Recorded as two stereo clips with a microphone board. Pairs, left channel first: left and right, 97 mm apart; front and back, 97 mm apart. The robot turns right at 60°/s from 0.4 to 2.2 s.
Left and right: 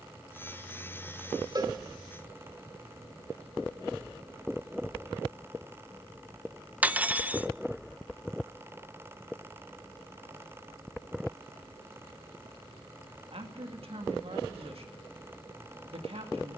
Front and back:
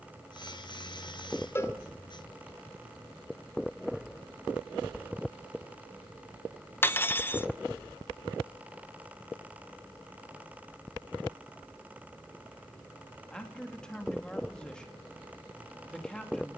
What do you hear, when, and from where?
1.6 s a cowbell: 60° right, 1.7 m; by 1.8 s 45° right, 1.7 m
6.8 s cutlery clinking: 35° right, 0.6 m
13.3 s a man speaking: 80° right, 2 m